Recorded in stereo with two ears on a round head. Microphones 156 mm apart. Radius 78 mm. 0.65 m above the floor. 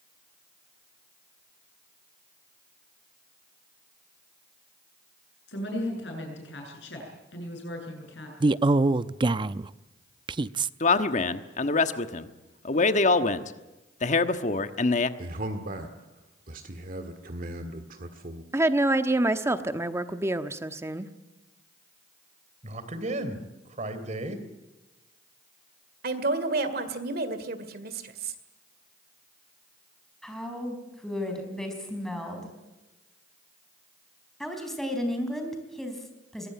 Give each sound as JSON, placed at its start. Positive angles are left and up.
{"t": 5.5, "sound": "a woman speaking", "side_deg": 70, "distance_m": 8.5}
{"t": 8.4, "sound": "a man speaking", "side_deg": -25, "distance_m": 0.5}
{"t": 10.8, "sound": "a man speaking", "side_deg": 45, "distance_m": 1.2}
{"t": 15.2, "sound": "a man speaking", "side_deg": -50, "distance_m": 1.6}
{"t": 18.5, "sound": "a woman speaking", "side_deg": -15, "distance_m": 1.1}
{"t": 22.6, "sound": "a man speaking", "side_deg": -40, "distance_m": 3.0}
{"t": 26.0, "sound": "a woman speaking", "side_deg": -60, "distance_m": 2.0}
{"t": 30.2, "sound": "a woman speaking", "side_deg": 5, "distance_m": 5.0}
{"t": 34.4, "sound": "a woman speaking", "side_deg": 0, "distance_m": 4.0}